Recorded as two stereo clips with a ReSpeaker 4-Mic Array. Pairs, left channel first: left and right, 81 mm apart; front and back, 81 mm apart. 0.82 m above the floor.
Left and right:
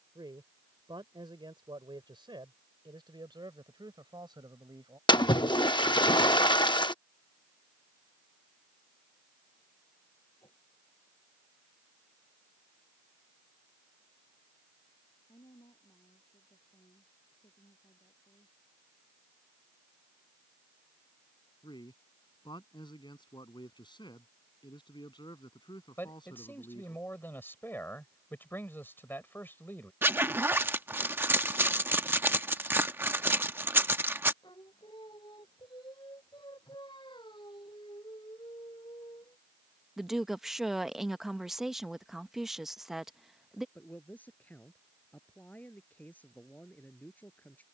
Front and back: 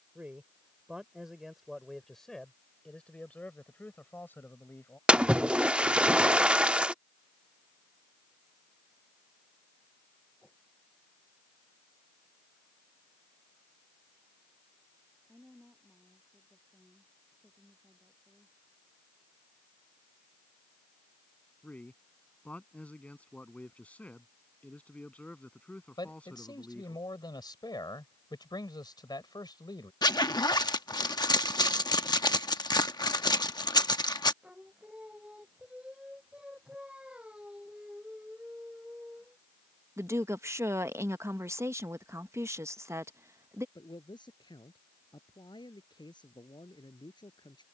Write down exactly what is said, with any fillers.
three. But, as against what we have just said, it is to be observed that the truth or falsehood of a belief... I know not, Miles, said the stone, shaking his head doubtfully. three. But, as against what we have just said, it is to be observed that the truth or but falsehood of a belief... But it seems to be more than a spare, which brings us to that first lead. The Duke of Shi, in a conversation with Confucius, said... But will this account apply in the case of the one in a neutral country?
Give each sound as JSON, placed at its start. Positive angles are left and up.
{"t": 0.1, "sound": "a man speaking", "azimuth_deg": -110}
{"t": 5.1, "sound": "a splash", "azimuth_deg": 105}
{"t": 10.4, "sound": "a whoosh", "azimuth_deg": 75}
{"t": 15.3, "sound": "a woman speaking", "azimuth_deg": 100}
{"t": 21.6, "sound": "a man speaking", "azimuth_deg": 75}
{"t": 26.0, "sound": "a man speaking", "azimuth_deg": 30}
{"t": 30.0, "sound": "a zipper", "azimuth_deg": -30}
{"t": 34.4, "sound": "singing", "azimuth_deg": 105}
{"t": 40.0, "sound": "a woman speaking", "azimuth_deg": -170}
{"t": 43.8, "sound": "a man speaking", "azimuth_deg": 20}